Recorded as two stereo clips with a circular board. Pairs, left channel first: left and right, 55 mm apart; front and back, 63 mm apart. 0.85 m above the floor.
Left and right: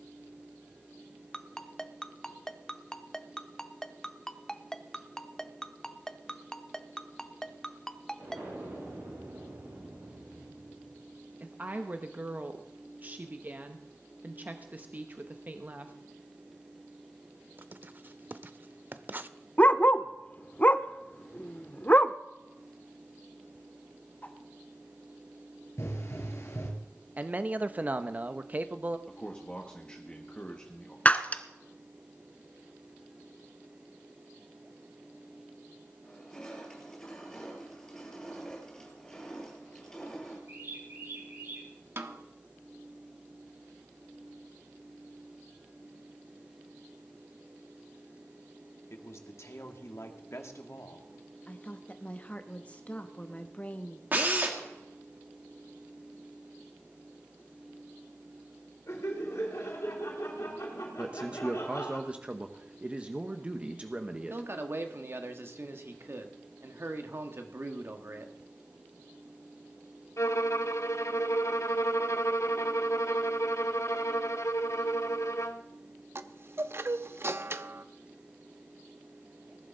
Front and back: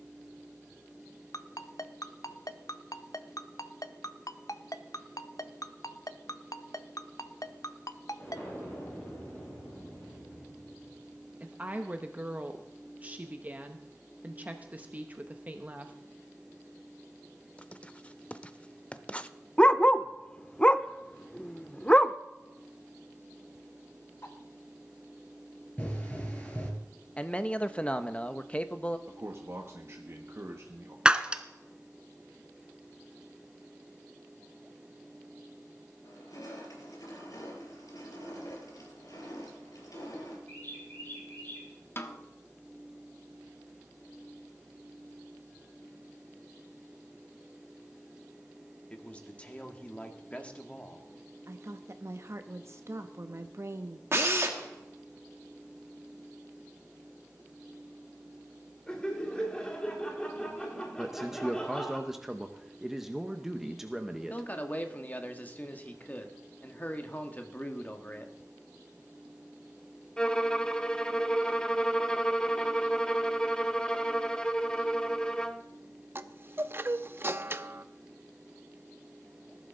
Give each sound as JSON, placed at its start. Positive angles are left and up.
{"t": 1.3, "sound": "a ringtone", "azimuth_deg": 10, "distance_m": 0.7}
{"t": 8.2, "sound": "an explosion", "azimuth_deg": -60, "distance_m": 8.5}
{"t": 11.4, "sound": "a woman speaking", "azimuth_deg": -130, "distance_m": 0.9}
{"t": 17.6, "sound": "writing", "azimuth_deg": -60, "distance_m": 0.6}
{"t": 19.6, "sound": "a dog barking", "azimuth_deg": 60, "distance_m": 0.5}
{"t": 24.2, "sound": "a whoosh", "azimuth_deg": 35, "distance_m": 1.2}
{"t": 25.8, "sound": "a pop", "azimuth_deg": 65, "distance_m": 3.0}
{"t": 27.2, "sound": "a man speaking", "azimuth_deg": -60, "distance_m": 0.8}
{"t": 29.1, "sound": "a man speaking", "azimuth_deg": 155, "distance_m": 1.3}
{"t": 31.1, "sound": "breaking glass", "azimuth_deg": 120, "distance_m": 0.9}
{"t": 36.0, "sound": "crushing", "azimuth_deg": 10, "distance_m": 4.0}
{"t": 40.5, "sound": "a bird", "azimuth_deg": -55, "distance_m": 9.0}
{"t": 42.0, "sound": "a snare drum", "azimuth_deg": -50, "distance_m": 1.1}
{"t": 48.9, "sound": "a man speaking", "azimuth_deg": 70, "distance_m": 1.7}
{"t": 51.5, "sound": "a woman speaking", "azimuth_deg": 150, "distance_m": 0.8}
{"t": 54.1, "sound": "a drill", "azimuth_deg": -140, "distance_m": 1.9}
{"t": 58.9, "sound": "laughter", "azimuth_deg": 75, "distance_m": 3.0}
{"t": 61.0, "sound": "a man speaking", "azimuth_deg": -105, "distance_m": 0.9}
{"t": 64.3, "sound": "a man speaking", "azimuth_deg": -60, "distance_m": 1.6}
{"t": 70.2, "sound": "a violin", "azimuth_deg": 75, "distance_m": 0.8}
{"t": 76.2, "sound": "a chime", "azimuth_deg": -130, "distance_m": 0.6}